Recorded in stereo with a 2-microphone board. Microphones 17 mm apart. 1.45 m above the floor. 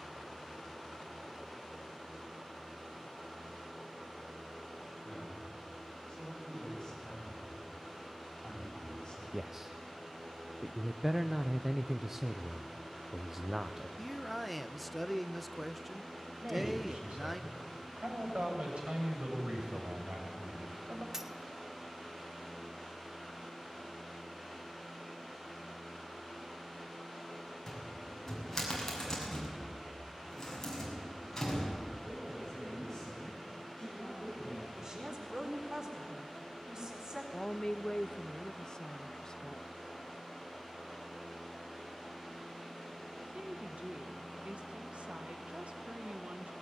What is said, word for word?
Yes. But you had better not have anything to say to him, or he's not. Here I am, studying this question, day and night. How about a tiny little refill on that? She has a brilliant husband who all made way for me with a sign of respect. K D G is inside just for anyone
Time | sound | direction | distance
5.0 | a man speaking | 20° left (ahead or behind) | 9.5 m
9.3 | a man speaking | 15° right (ahead or behind) | 0.7 m
14.0 | a man speaking | centre (ahead or behind) | 0.8 m
16.4 | a man speaking | 85° right | 7 m
21.1 | a dropped coin | 25° right (ahead or behind) | 1.1 m
27.7 | a cupboard door | 20° left (ahead or behind) | 6 m
32.0 | a man speaking | centre (ahead or behind) | 9 m
34.8 | a woman speaking | 35° right (ahead or behind) | 4 m
37.3 | a woman speaking | 40° left (ahead or behind) | 0.8 m
43.2 | a woman speaking | 75° right (ahead or behind) | 1.7 m